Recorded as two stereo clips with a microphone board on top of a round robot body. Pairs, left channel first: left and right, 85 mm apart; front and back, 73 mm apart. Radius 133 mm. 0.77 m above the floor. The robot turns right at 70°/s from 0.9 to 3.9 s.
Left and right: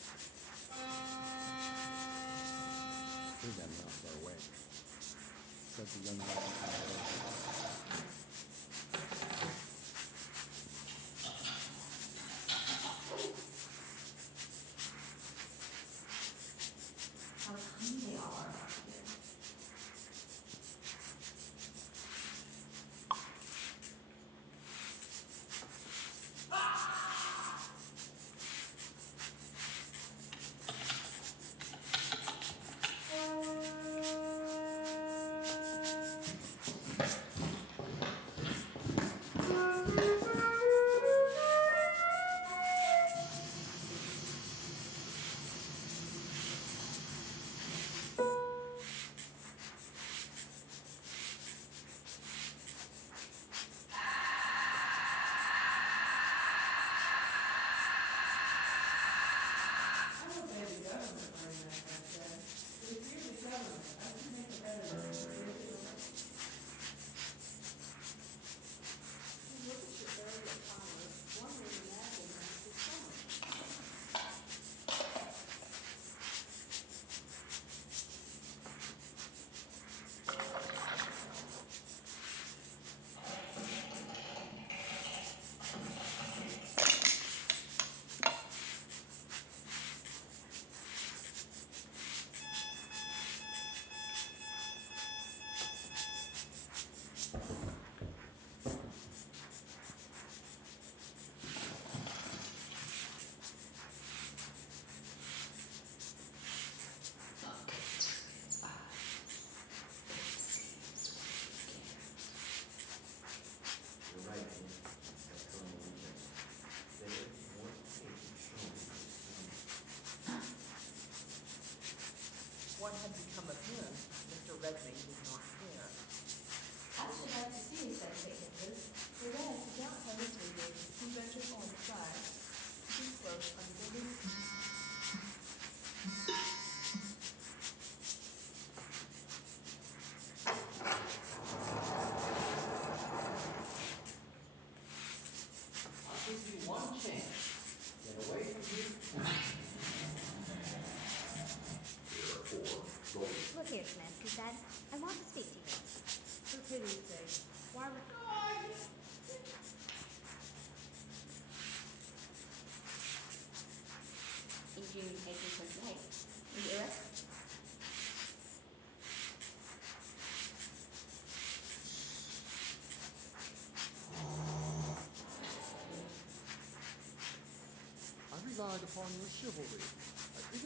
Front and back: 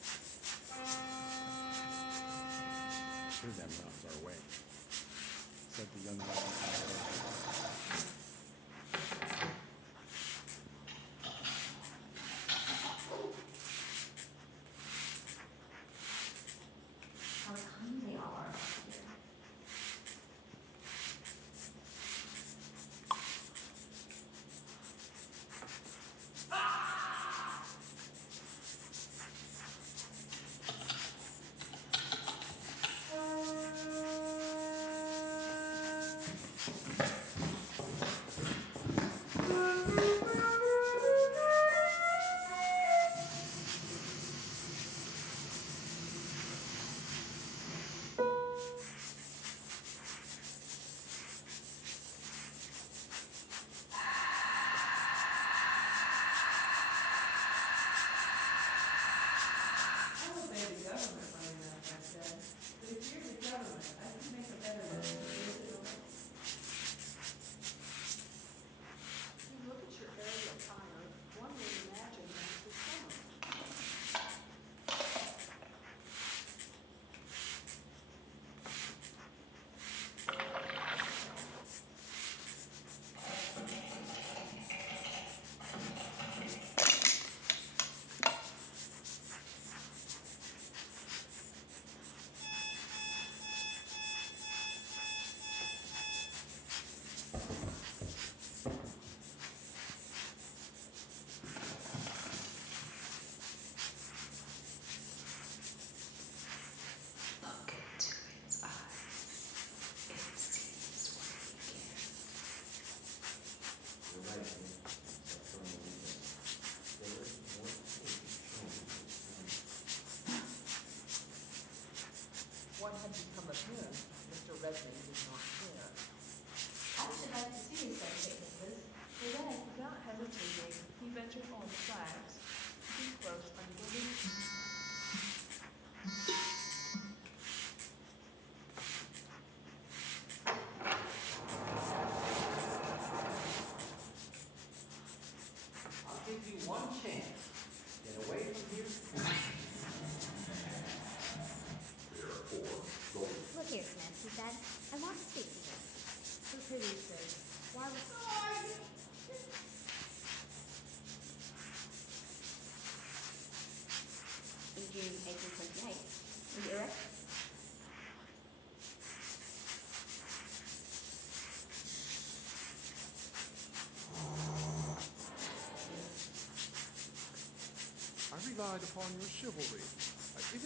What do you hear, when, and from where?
0.7 s a violin: 55° right, 1.4 m; by 3.3 s 115° left, 1.4 m
3.4 s a man speaking: 65° left, 0.6 m; by 7.2 s 100° left, 0.6 m
6.2 s dripping: 140° right, 0.9 m
7.9 s a cupboard door: 105° right, 1.0 m
10.9 s typing on a keyboard: 75° left, 6 m
13.0 s a whoosh: 30° right, 3 m
17.4 s a woman speaking: 50° left, 7 m
23.1 s dripping: 65° right, 0.7 m
26.5 s a scream: 85° left, 3 m
30.3 s typing on a keyboard: straight ahead, 0.5 m
33.1 s a flute: 120° left, 1.7 m
36.2 s footsteps: 70° left, 3 m; by 40.4 s 40° left, 0.7 m
39.4 s a flute: 25° left, 5 m
43.1 s frying: 50° left, 6 m
48.2 s a piano: 140° left, 0.8 m
53.9 s breathing: 5° right, 4 m
60.2 s a woman speaking: 60° left, 6 m
64.9 s a guitar: 20° left, 5 m
69.5 s a woman speaking: 85° left, 2.5 m
73.4 s crushing: 100° left, 1.7 m
80.3 s a splash: 110° right, 0.8 m
83.2 s typing on a keyboard: 50° left, 3.5 m
86.8 s crushing: 40° right, 0.8 m
92.4 s an alarm clock: 20° left, 5 m
97.3 s a thud: 110° right, 1.2 m
101.4 s crumpling: 105° left, 2.5 m
107.4 s whispering: 100° left, 2.5 m
114.1 s a man speaking: 20° right, 3.5 m
120.3 s a gasp: 5° left, 0.8 m
122.8 s a woman speaking: 155° right, 1.5 m
127.0 s a woman speaking: 55° left, 4.5 m
129.7 s a woman speaking: 100° left, 2.0 m
134.2 s a phone buzzing: 30° right, 1.1 m
136.3 s a cowbell: 175° right, 0.6 m
140.4 s a sliding door: 135° left, 0.9 m
146.0 s a man speaking: 100° left, 3 m
149.0 s a sliding door: 40° right, 1.0 m
152.1 s a man speaking: 55° left, 2.5 m
153.5 s a woman speaking: 40° left, 1.0 m
156.5 s a woman speaking: 25° right, 1.3 m
158.1 s a shout: 85° left, 3.5 m
159.9 s a finger snap: 45° left, 1.9 m
164.8 s a woman speaking: 50° right, 1.2 m
171.8 s snoring: 55° left, 4 m
175.2 s a microwave: 65° left, 6.5 m
178.3 s a man speaking: 110° right, 0.7 m